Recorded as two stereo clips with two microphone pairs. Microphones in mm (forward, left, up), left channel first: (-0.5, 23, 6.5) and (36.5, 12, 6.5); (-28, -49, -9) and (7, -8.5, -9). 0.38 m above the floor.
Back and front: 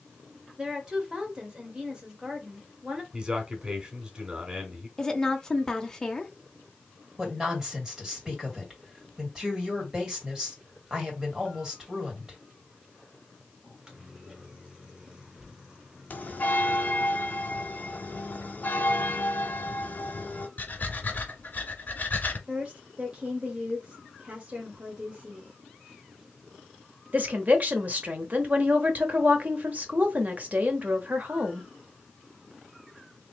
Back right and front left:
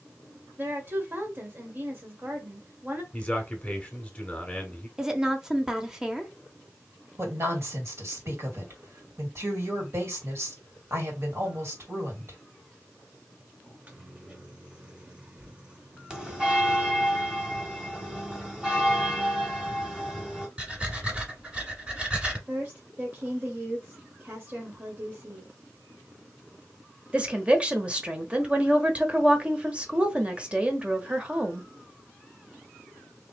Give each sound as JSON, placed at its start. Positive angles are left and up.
{"t": 0.6, "sound": "a woman speaking", "azimuth_deg": 40, "distance_m": 1.4}
{"t": 3.1, "sound": "a man speaking", "azimuth_deg": -70, "distance_m": 1.7}
{"t": 5.0, "sound": "a woman speaking", "azimuth_deg": 110, "distance_m": 0.8}
{"t": 7.2, "sound": "a woman speaking", "azimuth_deg": 50, "distance_m": 2.5}
{"t": 13.6, "sound": "a microwave", "azimuth_deg": 20, "distance_m": 1.1}
{"t": 16.1, "sound": "a bell", "azimuth_deg": 120, "distance_m": 1.2}
{"t": 20.6, "sound": "breathing", "azimuth_deg": 120, "distance_m": 1.3}
{"t": 22.5, "sound": "a woman speaking", "azimuth_deg": 25, "distance_m": 1.3}
{"t": 27.1, "sound": "a woman speaking", "azimuth_deg": -10, "distance_m": 1.0}